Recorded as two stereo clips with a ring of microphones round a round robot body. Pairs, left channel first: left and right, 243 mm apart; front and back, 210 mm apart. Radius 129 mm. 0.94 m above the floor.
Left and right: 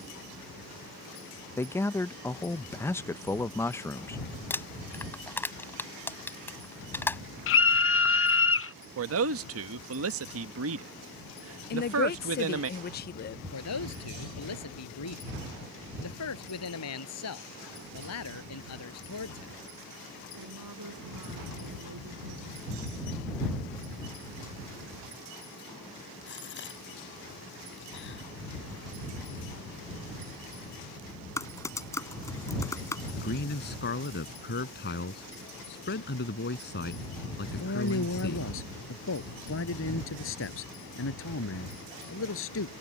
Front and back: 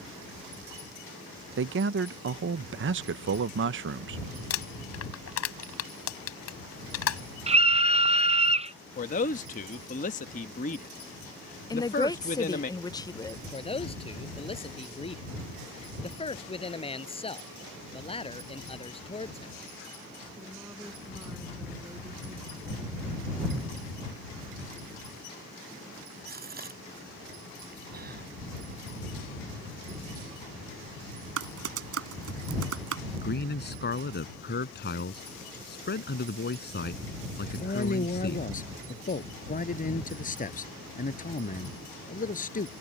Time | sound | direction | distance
1.6 | a man speaking | 170° left | ?
4.5 | crumpling | 10° left | ?
7.5 | a scream | 120° left | ?
9.0 | a man speaking | 60° right | ?
11.7 | a woman speaking | 65° left | ?
13.5 | a man speaking | 65° left | ?
20.4 | a woman speaking | 100° right | ?
26.3 | a gasp | 135° left | ?
31.4 | typing on a keyboard | 170° left | ?
33.1 | a man speaking | 40° left | ?
37.5 | a man speaking | 50° left | ?